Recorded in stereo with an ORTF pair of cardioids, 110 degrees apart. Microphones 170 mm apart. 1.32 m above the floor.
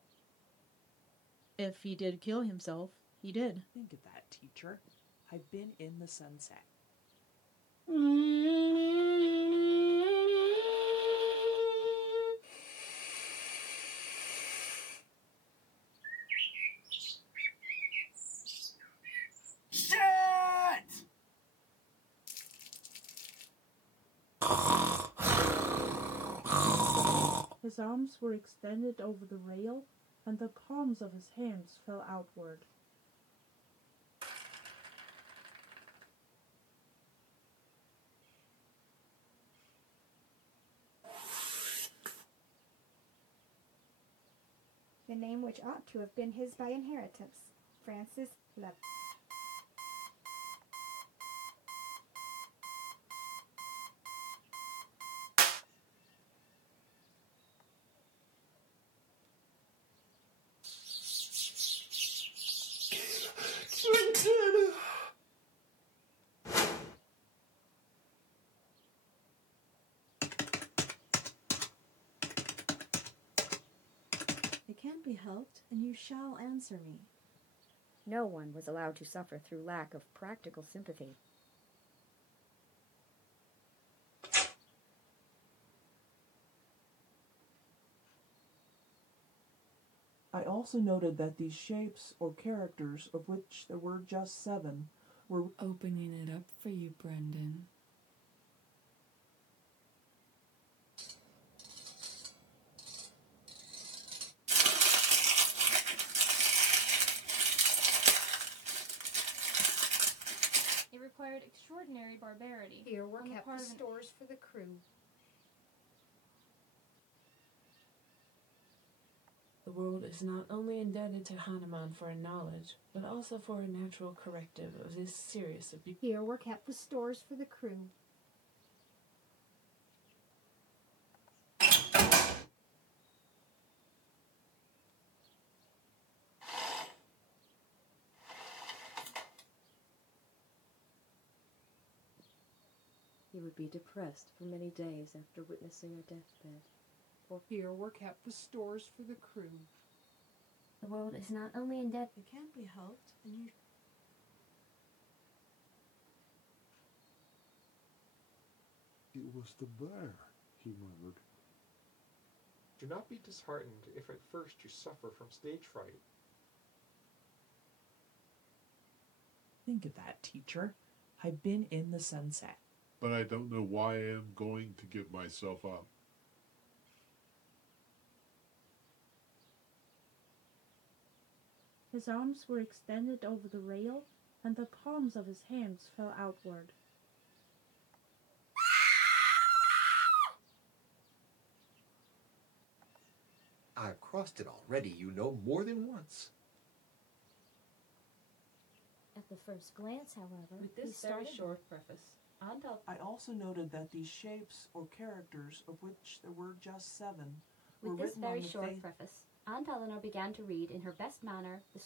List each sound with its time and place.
1.6 s a woman speaking: straight ahead, 0.7 m
3.8 s a woman speaking: 70° left, 0.6 m
7.9 s singing: 35° right, 1.3 m
12.4 s a hiss: 55° left, 0.8 m
16.0 s a bird: 60° right, 0.9 m
19.7 s a shout: 10° left, 1.2 m
22.3 s crumpling: 55° left, 0.7 m
24.4 s snoring: 15° right, 0.6 m
27.6 s a woman speaking: 30° right, 0.7 m
34.2 s a rattle: 30° right, 1.2 m
41.0 s a whoosh: 30° right, 0.7 m
45.1 s a woman speaking: 70° right, 0.8 m
48.8 s an alarm clock: 60° right, 1.3 m
55.4 s a clap: 65° right, 0.6 m
60.6 s a bird: 40° right, 0.9 m
62.9 s a sneeze: 45° right, 1.0 m
66.5 s a whoosh: 20° left, 0.9 m
70.2 s typing on a keyboard: 15° left, 0.7 m
74.7 s a woman speaking: 60° right, 0.7 m
78.1 s a woman speaking: 10° right, 0.5 m
84.2 s tearing paper: 15° right, 1.3 m
90.3 s a woman speaking: 25° right, 0.8 m
95.6 s a woman speaking: 30° right, 0.6 m
101.0 s a clink: 30° right, 1.2 m
104.5 s chopping: 45° right, 1.2 m
110.9 s a woman speaking: 25° right, 1.3 m
112.8 s a woman speaking: 65° left, 0.9 m
119.7 s a woman speaking: 30° right, 1.2 m
126.0 s a woman speaking: 25° right, 0.8 m
131.6 s a door slam: 65° right, 1.4 m
136.4 s a rattle: 5° right, 1.5 m
143.3 s a woman speaking: 15° left, 0.7 m
147.5 s a woman speaking: 40° right, 0.9 m
150.8 s a woman speaking: 5° right, 1.5 m
152.2 s a woman speaking: straight ahead, 1.4 m
159.1 s a man speaking: 35° left, 0.6 m
162.8 s a man speaking: straight ahead, 1.1 m
169.7 s a woman speaking: 55° right, 0.9 m
173.0 s a man speaking: 50° right, 0.9 m
181.9 s a woman speaking: 55° right, 0.6 m
188.6 s a scream: 70° right, 0.8 m
193.8 s a man speaking: 60° right, 1.1 m
199.2 s a woman speaking: 20° left, 0.9 m
200.6 s a woman speaking: 70° right, 1.4 m
202.9 s a woman speaking: 5° left, 1.3 m
207.8 s a woman speaking: 10° right, 1.4 m